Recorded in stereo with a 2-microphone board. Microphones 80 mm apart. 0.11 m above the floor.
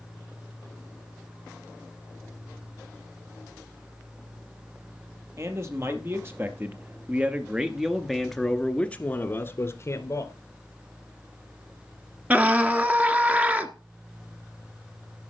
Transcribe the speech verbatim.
And as might be expected, we had a great deal of banter over which one of us was Camp Boss.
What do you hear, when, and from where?
5.4 s a man speaking: 40° right (ahead or behind), 2.5 m; by 10.3 s 45° left (ahead or behind), 1.6 m
12.3 s a scream: 20° right (ahead or behind), 1.4 m